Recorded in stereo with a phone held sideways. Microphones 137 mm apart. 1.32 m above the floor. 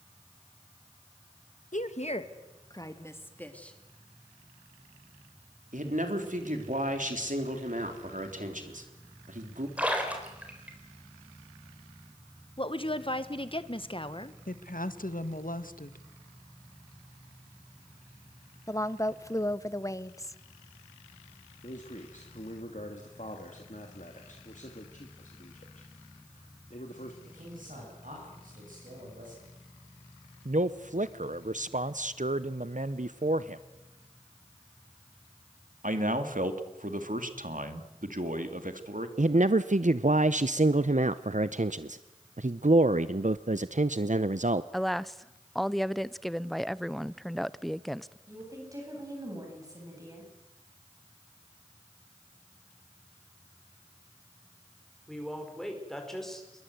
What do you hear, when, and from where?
1.7 s a woman speaking: 65° left (ahead or behind), 1.7 m; by 3.8 s 5° left (ahead or behind), 3 m
5.7 s a man speaking: 70° right (ahead or behind), 3.5 m
9.8 s a splash: 10° right (ahead or behind), 4 m
12.6 s a woman speaking: 40° left (ahead or behind), 1.3 m
14.5 s a woman speaking: 85° left, 1.5 m
18.7 s a woman speaking: 25° left (ahead or behind), 0.8 m
21.6 s a man speaking: 65° left (ahead or behind), 2 m
27.2 s a man speaking: 75° right (ahead or behind), 9 m
30.4 s a man speaking: 65° right (ahead or behind), 0.7 m
35.8 s a man speaking: 75° right (ahead or behind), 2 m
39.2 s a man speaking: 65° right (ahead or behind), 0.6 m
44.7 s a woman speaking: centre (ahead or behind), 0.6 m
48.3 s a woman speaking: 25° right (ahead or behind), 8.5 m
55.1 s a woman speaking: 5° left (ahead or behind), 5 m